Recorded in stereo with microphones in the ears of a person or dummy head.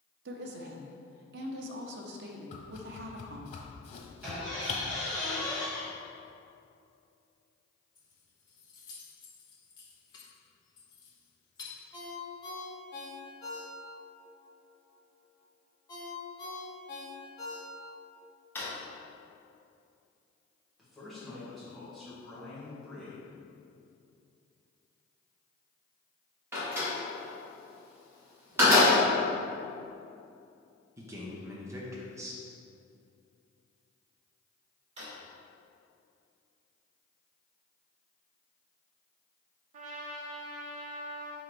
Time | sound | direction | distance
0.2 | a woman speaking | 65° right (ahead or behind) | 0.8 m
2.5 | a whoosh | 45° left (ahead or behind) | 1.1 m
4.2 | a squeak | 10° right (ahead or behind) | 1.7 m
8.0 | keys jangling | 25° left (ahead or behind) | 1.0 m
11.9 | a ringtone | 20° left (ahead or behind) | 2 m
18.6 | a drawer | 15° left (ahead or behind) | 1.5 m
20.8 | a man speaking | centre (ahead or behind) | 1.6 m
26.5 | a door slam | 15° right (ahead or behind) | 1.8 m
31.0 | a man speaking | 20° right (ahead or behind) | 0.8 m
35.0 | a drawer | 35° right (ahead or behind) | 1.9 m
39.7 | a trumpet | 40° right (ahead or behind) | 0.7 m